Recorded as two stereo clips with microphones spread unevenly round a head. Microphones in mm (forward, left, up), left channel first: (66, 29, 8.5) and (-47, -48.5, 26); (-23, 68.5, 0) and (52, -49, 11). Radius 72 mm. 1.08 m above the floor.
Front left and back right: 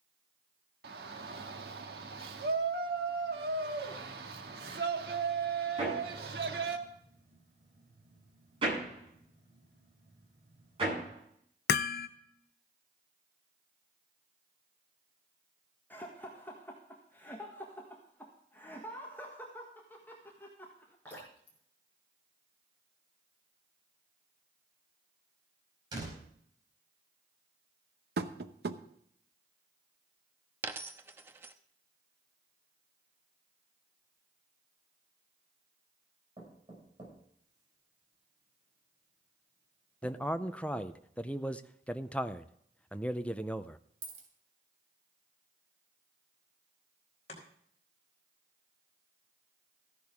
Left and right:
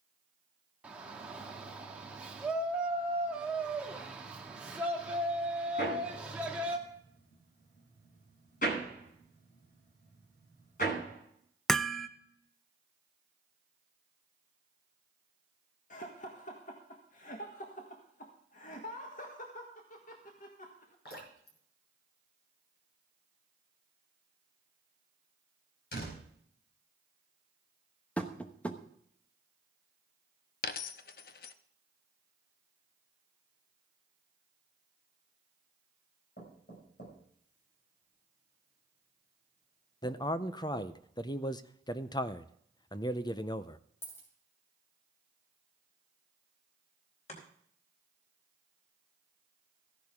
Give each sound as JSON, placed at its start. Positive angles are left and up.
{"t": 0.8, "sound": "a shout", "azimuth_deg": -140, "distance_m": 2.0}
{"t": 5.8, "sound": "hammering", "azimuth_deg": 160, "distance_m": 9.0}
{"t": 11.7, "sound": "hammering", "azimuth_deg": 35, "distance_m": 0.6}
{"t": 15.9, "sound": "laughter", "azimuth_deg": 105, "distance_m": 1.6}
{"t": 21.1, "sound": "dripping", "azimuth_deg": 115, "distance_m": 5.5}
{"t": 25.9, "sound": "a door slam", "azimuth_deg": 150, "distance_m": 4.5}
{"t": 28.2, "sound": "tapping", "azimuth_deg": -155, "distance_m": 1.0}
{"t": 30.6, "sound": "a dropped coin", "azimuth_deg": 145, "distance_m": 0.6}
{"t": 36.4, "sound": "knocking", "azimuth_deg": 160, "distance_m": 5.5}
{"t": 40.0, "sound": "a man speaking", "azimuth_deg": 100, "distance_m": 0.5}
{"t": 44.0, "sound": "a dropped coin", "azimuth_deg": -160, "distance_m": 3.0}
{"t": 47.3, "sound": "chopping", "azimuth_deg": 85, "distance_m": 4.0}